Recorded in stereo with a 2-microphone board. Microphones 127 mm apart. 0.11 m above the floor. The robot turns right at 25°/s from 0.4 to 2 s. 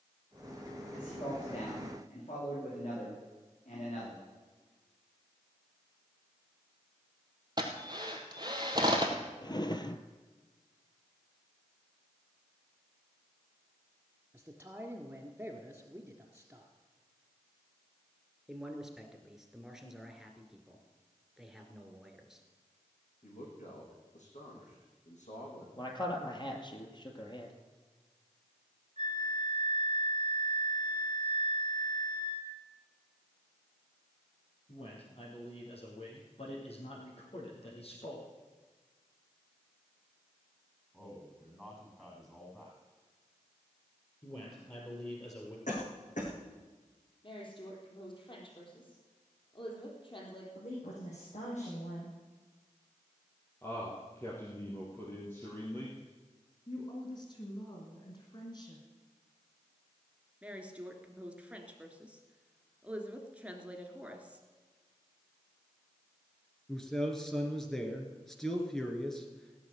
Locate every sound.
0.9 s a man speaking: 35° left (ahead or behind), 7.5 m; by 4.2 s 65° left (ahead or behind), 7.5 m
7.6 s a drill: 35° right (ahead or behind), 2 m
9.4 s a drawer: 35° left (ahead or behind), 0.8 m
14.3 s a man speaking: 15° right (ahead or behind), 1.4 m
18.5 s a man speaking: 5° right (ahead or behind), 1.9 m
23.2 s a man speaking: 70° left (ahead or behind), 5.5 m
25.8 s a man speaking: 40° left (ahead or behind), 2.5 m
29.0 s a flute: 65° right (ahead or behind), 2 m
34.7 s a man speaking: 50° left (ahead or behind), 4 m
40.9 s a man speaking: 5° left (ahead or behind), 6 m
44.2 s a man speaking: 25° left (ahead or behind), 2.5 m
45.7 s a cough: 75° left (ahead or behind), 5 m
47.2 s a woman speaking: 40° left (ahead or behind), 3 m
50.5 s a woman speaking: 70° left (ahead or behind), 4.5 m
53.6 s a man speaking: 15° left (ahead or behind), 3 m
56.7 s a woman speaking: 35° left (ahead or behind), 4.5 m
60.4 s a woman speaking: 10° right (ahead or behind), 1.7 m
66.7 s a man speaking: 5° left (ahead or behind), 1.8 m